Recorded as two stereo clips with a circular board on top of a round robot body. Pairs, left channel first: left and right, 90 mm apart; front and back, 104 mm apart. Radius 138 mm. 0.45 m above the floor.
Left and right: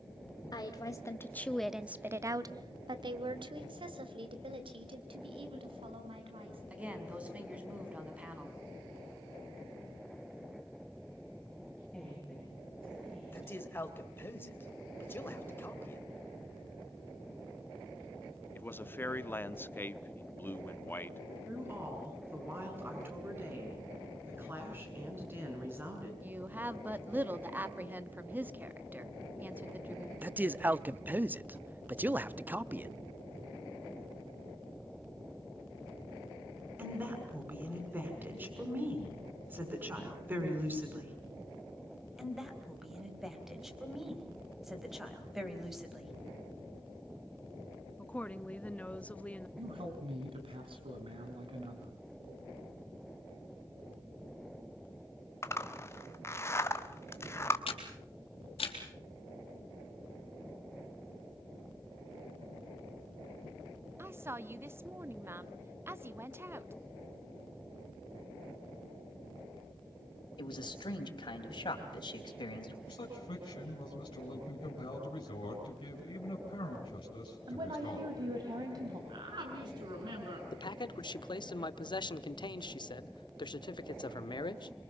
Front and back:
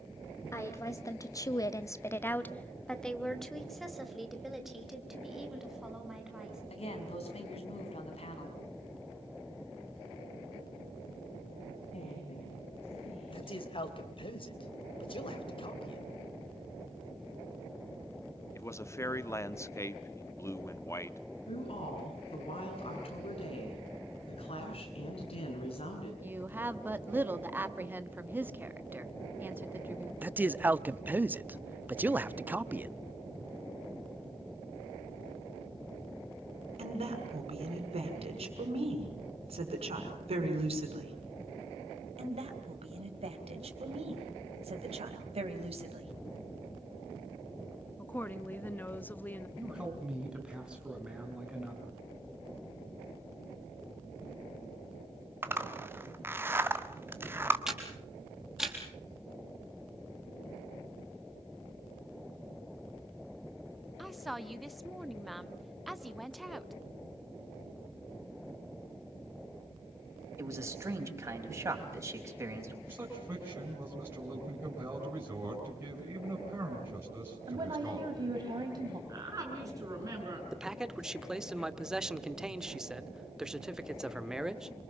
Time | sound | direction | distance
0.5 | a woman speaking | 60° left | 2.0 m
6.7 | a woman speaking | 15° right | 5 m
11.9 | a woman speaking | straight ahead | 9 m
13.3 | a man speaking | 25° left | 3 m
18.6 | a man speaking | 40° left | 1.1 m
21.5 | a woman speaking | 25° right | 8 m
26.2 | a woman speaking | 130° right | 1.4 m
30.2 | a man speaking | 130° right | 0.7 m
36.8 | a woman speaking | 160° right | 6.5 m
42.2 | a woman speaking | 175° right | 4 m
48.0 | a woman speaking | 40° left | 0.7 m
49.6 | a man speaking | 100° right | 5 m
55.4 | a zipper | 125° left | 1.6 m
57.7 | a camera shutter | 95° left | 4 m
64.0 | a woman speaking | 90° right | 1.0 m
70.4 | a man speaking | 120° left | 4.5 m
72.9 | a man speaking | 115° left | 5 m
77.5 | a woman speaking | 130° right | 3 m
79.1 | a woman speaking | 120° right | 8.5 m
80.5 | a man speaking | 95° left | 1.3 m